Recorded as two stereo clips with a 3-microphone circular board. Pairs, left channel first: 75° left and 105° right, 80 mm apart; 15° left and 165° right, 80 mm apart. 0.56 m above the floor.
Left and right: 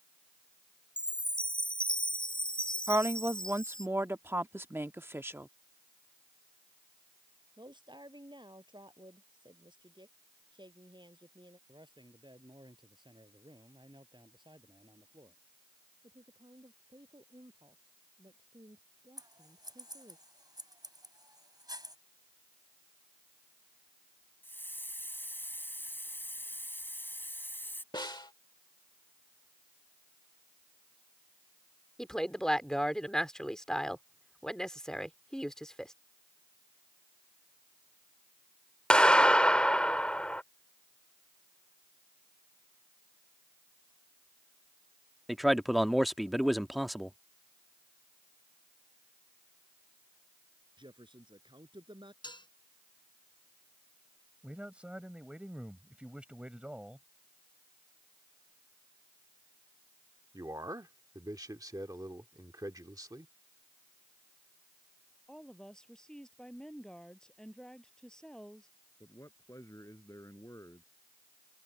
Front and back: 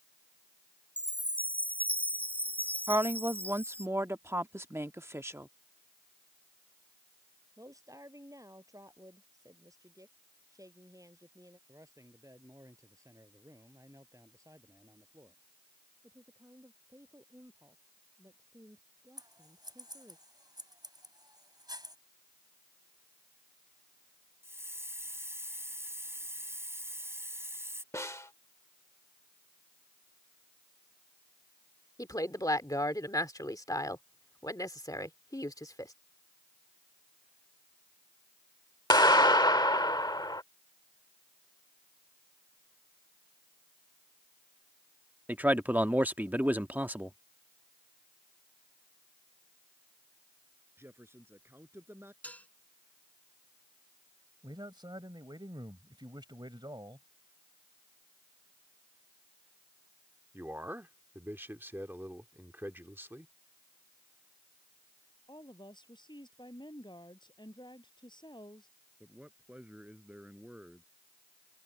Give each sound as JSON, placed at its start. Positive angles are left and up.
{"t": 1.0, "sound": "a chime", "azimuth_deg": 85}
{"t": 2.9, "sound": "a woman speaking", "azimuth_deg": -140}
{"t": 7.6, "sound": "a woman speaking", "azimuth_deg": -120}
{"t": 11.7, "sound": "a man speaking", "azimuth_deg": -120}
{"t": 16.0, "sound": "a woman speaking", "azimuth_deg": -115}
{"t": 19.2, "sound": "scissors", "azimuth_deg": -135}
{"t": 24.4, "sound": "a hiss", "azimuth_deg": 135}
{"t": 27.9, "sound": "a snare drum", "azimuth_deg": 65}
{"t": 32.0, "sound": "a woman speaking", "azimuth_deg": -5}
{"t": 38.9, "sound": "a clap", "azimuth_deg": 0}
{"t": 45.3, "sound": "a man speaking", "azimuth_deg": 165}
{"t": 50.8, "sound": "a man speaking", "azimuth_deg": -105}
{"t": 52.2, "sound": "dishes clattering", "azimuth_deg": 85}
{"t": 54.4, "sound": "a man speaking", "azimuth_deg": 180}
{"t": 60.3, "sound": "a man speaking", "azimuth_deg": -110}
{"t": 65.3, "sound": "a woman speaking", "azimuth_deg": -5}
{"t": 69.0, "sound": "a man speaking", "azimuth_deg": 120}